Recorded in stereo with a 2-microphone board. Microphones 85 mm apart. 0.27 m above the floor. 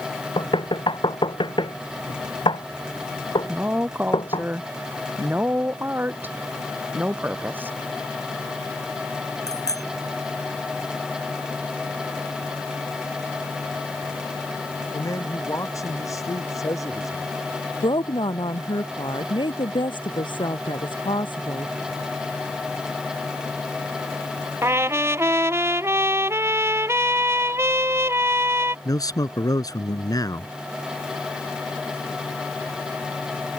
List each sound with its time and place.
0.4 s knocking: 70° left (ahead or behind)
3.5 s a woman speaking: 20° right (ahead or behind)
9.5 s a bicycle bell: 45° left (ahead or behind)
14.9 s a man speaking: 40° left (ahead or behind)
17.8 s a woman speaking: 70° left (ahead or behind)
24.6 s a trumpet: 30° right (ahead or behind)
28.9 s a man speaking: 50° left (ahead or behind)